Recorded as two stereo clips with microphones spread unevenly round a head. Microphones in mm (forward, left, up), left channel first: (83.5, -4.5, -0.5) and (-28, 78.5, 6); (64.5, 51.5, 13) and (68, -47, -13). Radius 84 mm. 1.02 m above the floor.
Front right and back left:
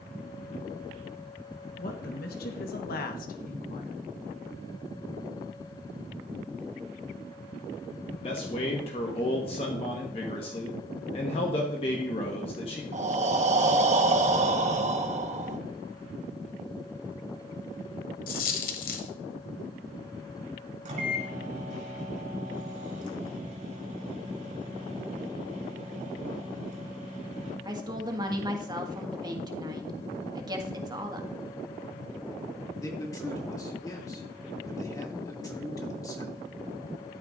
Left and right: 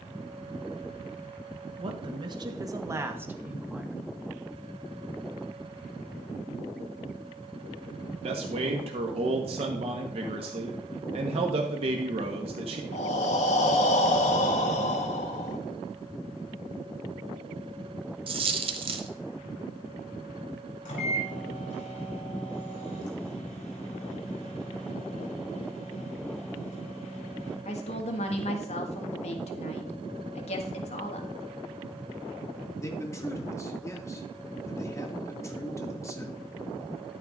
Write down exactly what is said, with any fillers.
What the mischief is a last? He inquired. Bess waved her old sunbonnet vigorously and held up the baby rose that she... I stole the money myself from the bank tonight. I guess it's all up. They've been true to us, yes, but they haven't been true to themselves.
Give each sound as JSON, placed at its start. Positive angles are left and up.
{"t": 1.8, "sound": "a woman speaking", "azimuth_deg": -75, "distance_m": 1.3}
{"t": 8.2, "sound": "a man speaking", "azimuth_deg": -95, "distance_m": 1.3}
{"t": 12.9, "sound": "breathing", "azimuth_deg": 105, "distance_m": 1.4}
{"t": 18.3, "sound": "a dropped coin", "azimuth_deg": -60, "distance_m": 1.3}
{"t": 20.9, "sound": "a microwave", "azimuth_deg": 110, "distance_m": 3.5}
{"t": 27.6, "sound": "a woman speaking", "azimuth_deg": 80, "distance_m": 1.7}
{"t": 32.8, "sound": "a man speaking", "azimuth_deg": 30, "distance_m": 2.0}